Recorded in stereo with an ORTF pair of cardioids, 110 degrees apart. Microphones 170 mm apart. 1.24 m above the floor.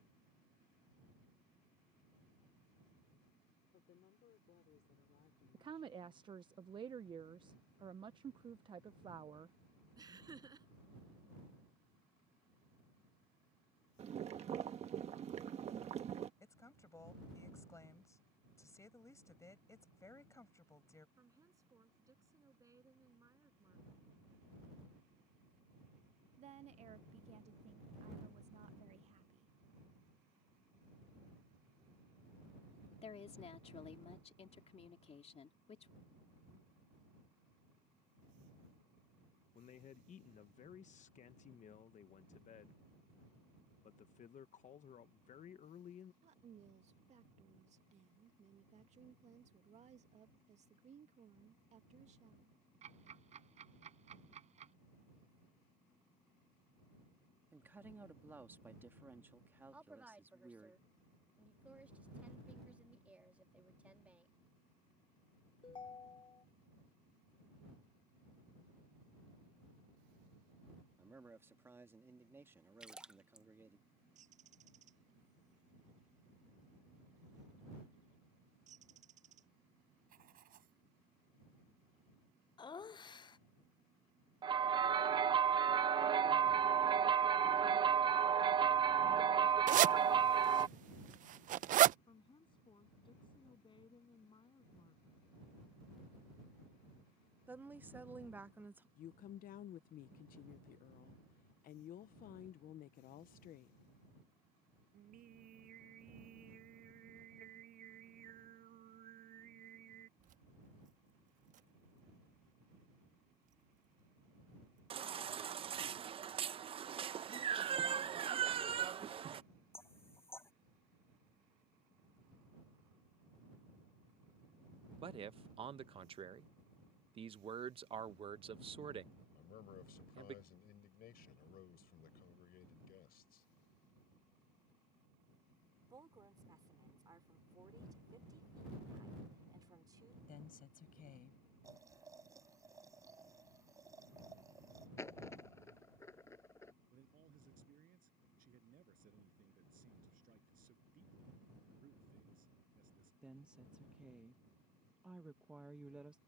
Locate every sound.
3.7 s a woman speaking: 70° left
5.5 s a woman speaking: 30° right
10.0 s laughter: 25° right
14.0 s boiling: 45° right
16.4 s a woman speaking: 20° left
21.2 s a woman speaking: 20° right
26.4 s a woman speaking: 45° right
33.0 s a woman speaking: 40° left
39.5 s a man speaking: 50° left
46.2 s a woman speaking: 45° right
52.8 s ticking: 45° right
57.5 s a woman speaking: 15° right
59.7 s a woman speaking: 10° right
65.6 s a ringtone: 30° left
71.0 s a man speaking: 15° right
72.8 s a splash: 5° right
74.2 s a bird: 50° right
80.1 s writing: 65° right
82.6 s laughter: 30° left
84.4 s a bell: 30° right
89.7 s a zipper: 55° right
92.1 s a woman speaking: 30° left
97.5 s a woman speaking: 10° right
99.0 s a woman speaking: 65° left
104.9 s singing: 60° right
110.2 s keys jangling: 55° right
114.9 s a baby crying: 35° right
119.7 s knocking: 15° left
125.0 s a man speaking: 35° right
129.3 s a man speaking: 70° left
135.9 s a woman speaking: 25° right
140.3 s a woman speaking: 60° left
141.6 s boiling: 20° right
145.0 s a dropped coin: 15° left
146.9 s a man speaking: 60° right
153.2 s a woman speaking: 5° right